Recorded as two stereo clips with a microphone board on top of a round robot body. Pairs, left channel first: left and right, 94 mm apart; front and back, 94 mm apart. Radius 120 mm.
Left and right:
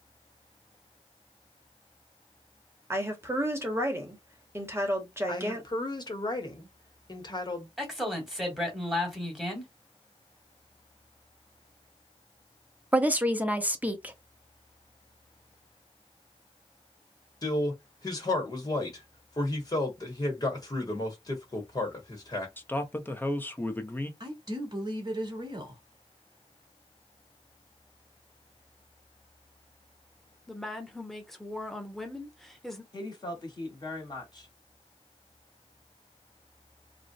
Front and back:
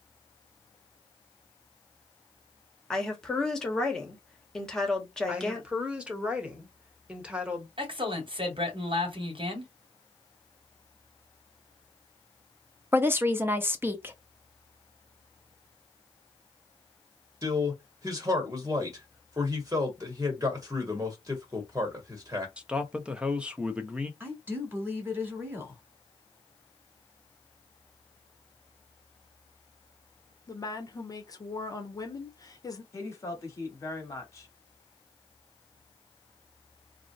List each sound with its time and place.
2.9 s a woman speaking: 75° right, 1.2 m
5.3 s a woman speaking: 105° left, 1.2 m
7.8 s a man speaking: 175° right, 1.4 m
12.9 s a woman speaking: 145° right, 0.8 m
17.4 s a man speaking: 125° left, 1.1 m
22.6 s a man speaking: 120° left, 0.8 m
24.2 s a woman speaking: 115° right, 1.4 m
30.5 s a woman speaking: 5° left, 0.9 m
32.9 s a woman speaking: 55° left, 1.5 m